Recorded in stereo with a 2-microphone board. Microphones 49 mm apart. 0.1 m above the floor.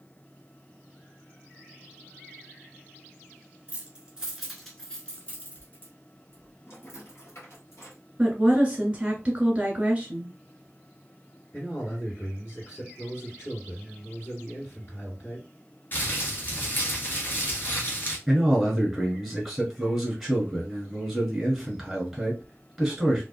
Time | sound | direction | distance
3.7 | keys jangling | 25° right (ahead or behind) | 1.0 m
8.2 | a woman speaking | 20° right (ahead or behind) | 1.6 m
11.5 | a man speaking | 40° left (ahead or behind) | 2.5 m
15.9 | crumpling | 40° left (ahead or behind) | 1.1 m
18.3 | a man speaking | 5° right (ahead or behind) | 1.2 m